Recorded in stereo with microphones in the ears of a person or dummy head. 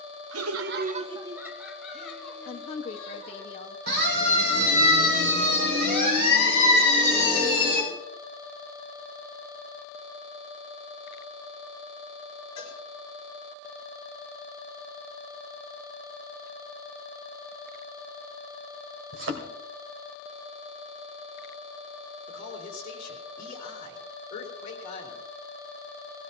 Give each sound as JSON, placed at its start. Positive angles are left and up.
{"t": 0.3, "sound": "laughter", "side_deg": -85, "distance_m": 0.6}
{"t": 2.5, "sound": "a woman speaking", "side_deg": 30, "distance_m": 0.8}
{"t": 3.9, "sound": "a siren", "side_deg": -60, "distance_m": 2.5}
{"t": 12.6, "sound": "a cowbell", "side_deg": 25, "distance_m": 5.0}
{"t": 19.1, "sound": "a thud", "side_deg": -65, "distance_m": 1.8}
{"t": 22.3, "sound": "a man speaking", "side_deg": 40, "distance_m": 3.0}